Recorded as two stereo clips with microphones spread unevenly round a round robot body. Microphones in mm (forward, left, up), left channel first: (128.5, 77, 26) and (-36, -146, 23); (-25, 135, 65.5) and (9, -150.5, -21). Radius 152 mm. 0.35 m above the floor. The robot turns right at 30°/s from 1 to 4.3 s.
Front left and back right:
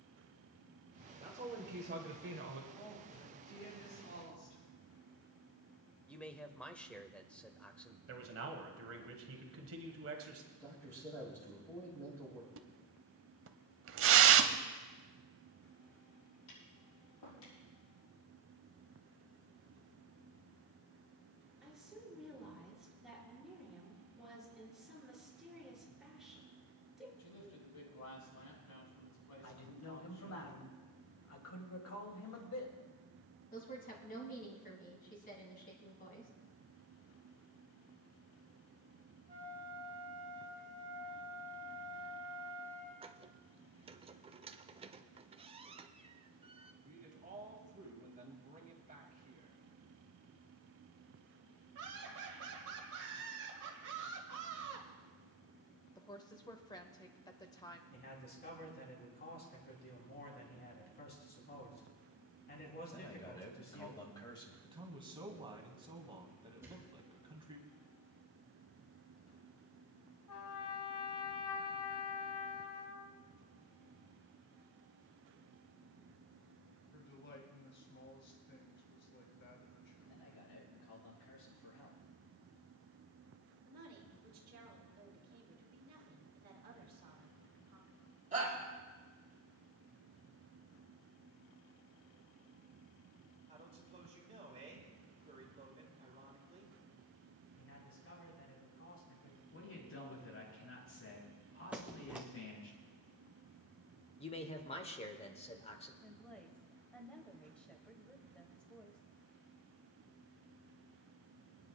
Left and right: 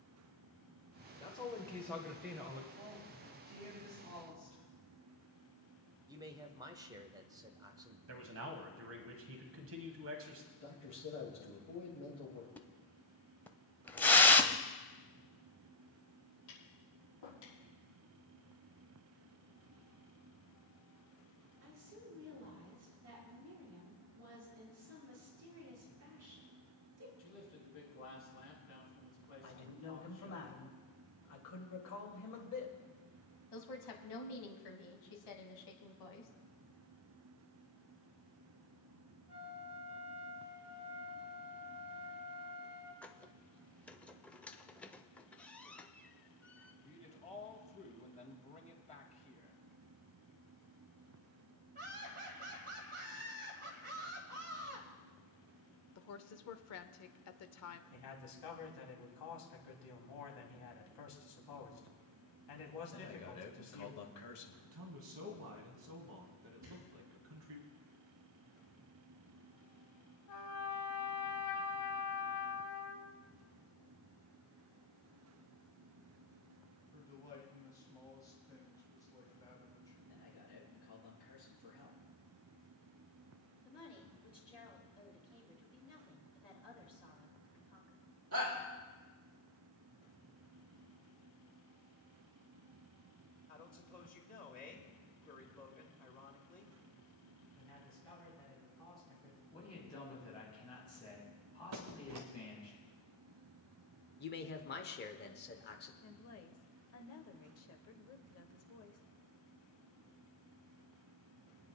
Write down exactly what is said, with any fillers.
That's all in case Agrafena on the call. Dear Miss Holst. You may have my share then, said Oxen. There was an hour during which he could continue to exercise. Doctor said I was to avoid mental work. I soon realized that Miriam was in some mysterious fashion. He lifted the big glass lamp down from its place. I didn't know him from Adam. I couldn't recall him a bit. Those words have no meaning for me, she said in a shaking voice. Read it all through and then bring it back here. The horses were frantic at the time. He had discovered that it would cost a good deal more than he had at first supposed. And it was yeah, difficult I got it. to see. Called on Carson. Her tongue was so wide and so long that it looked like a country. Her delight in the smallest things was like that of a child. Then I got out and called on Carson for help. The money which Gerald owed to Cambridge would be nothing if that other Sala could conquer him. Ah! I don't suppose you know, eh? Queried Logan, ironically. He had discovered that it would cost a good deal. What he had done with it, I cannot say. Possibly it had vanished. You may have my share then, said Oxen. And Blaise, another maid shepherd, lifted up his voice.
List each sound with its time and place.
1.2 s a man speaking: straight behind, 1.5 m; by 2.6 s 135° right, 1.5 m
2.7 s a woman speaking: 40° right, 6 m; by 4.7 s 5° left, 6 m
6.1 s a man speaking: 30° right, 1.1 m
8.1 s a man speaking: 95° right, 1.7 m
10.5 s a man speaking: 135° left, 2.5 m
12.6 s a splash: 175° right, 0.6 m
16.5 s tapping: 75° left, 6 m
21.6 s a woman speaking: 40° right, 5.5 m
27.2 s a man speaking: 45° left, 7 m
29.4 s a man speaking: 60° left, 2.5 m
33.5 s a woman speaking: 115° left, 2.5 m
39.3 s a flute: 50° right, 5 m
43.0 s a squeak: 135° right, 0.6 m
46.8 s a man speaking: 175° left, 2.5 m
51.8 s laughter: 115° right, 1.5 m
56.0 s a woman speaking: 125° left, 1.0 m
57.9 s a man speaking: 110° left, 3 m
62.9 s a man speaking: 125° left, 2 m
64.6 s a man speaking: 55° right, 2.5 m
66.6 s a thud: 45° right, 6.5 m
70.3 s a trumpet: 75° left, 1.2 m
76.9 s a man speaking: 10° left, 2 m
80.1 s a man speaking: 60° left, 6.5 m
83.7 s a woman speaking: 175° left, 2.5 m
88.3 s a shout: 65° right, 3.5 m
93.5 s a man speaking: 165° left, 3 m
97.6 s a man speaking: 15° left, 7 m
99.5 s a man speaking: 15° left, 6 m
101.7 s a squeak: 40° right, 1.6 m
104.2 s a man speaking: 60° left, 1.1 m
106.0 s a woman speaking: 140° left, 1.4 m